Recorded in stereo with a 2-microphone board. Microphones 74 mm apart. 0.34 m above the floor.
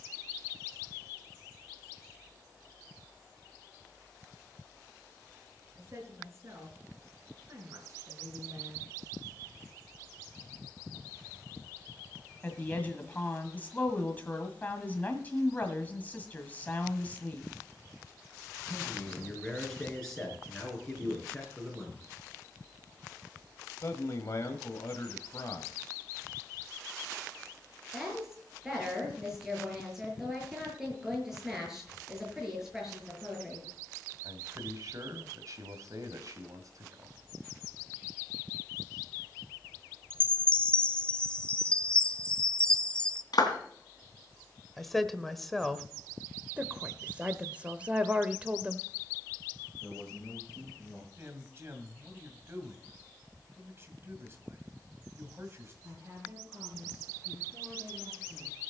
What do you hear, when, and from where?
5.8 s a woman speaking: 40° right (ahead or behind), 6 m; by 8.9 s 50° right (ahead or behind), 5 m
12.4 s a woman speaking: 25° left (ahead or behind), 1.9 m
18.7 s a man speaking: 5° left (ahead or behind), 5 m
23.8 s a man speaking: 45° left (ahead or behind), 1.5 m
27.9 s a woman speaking: 5° right (ahead or behind), 6.5 m
34.2 s a man speaking: 55° right (ahead or behind), 1.7 m
40.1 s a chime: 15° left (ahead or behind), 0.5 m
43.3 s a clap: 70° left (ahead or behind), 2.5 m
44.8 s a woman speaking: centre (ahead or behind), 1.1 m
46.6 s a woman speaking: 20° right (ahead or behind), 0.9 m
49.8 s a man speaking: 10° left (ahead or behind), 7 m
51.2 s a man speaking: 35° right (ahead or behind), 2.5 m
55.8 s a woman speaking: 25° right (ahead or behind), 7 m